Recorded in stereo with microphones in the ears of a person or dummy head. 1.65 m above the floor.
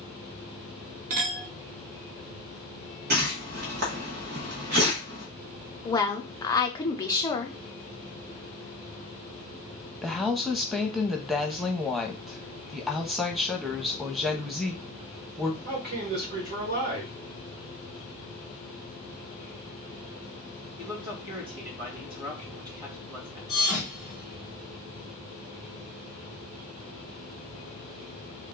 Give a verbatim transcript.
Well, I couldn't be sure. The house is painted a dazzling white. The outside shutters, or jalousies, were How came this creature alive? He looked up irritated by the interruption which Captain Blood had made.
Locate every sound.
1.1 s a clink: 45° right (ahead or behind), 0.7 m
3.1 s a whoosh: 50° right (ahead or behind), 1.1 m
5.8 s a woman speaking: 15° left (ahead or behind), 0.6 m
10.0 s a woman speaking: 5° left (ahead or behind), 0.8 m
15.7 s a man speaking: 60° right (ahead or behind), 1.9 m
20.8 s a man speaking: 30° right (ahead or behind), 2 m
23.5 s a thud: 25° right (ahead or behind), 2 m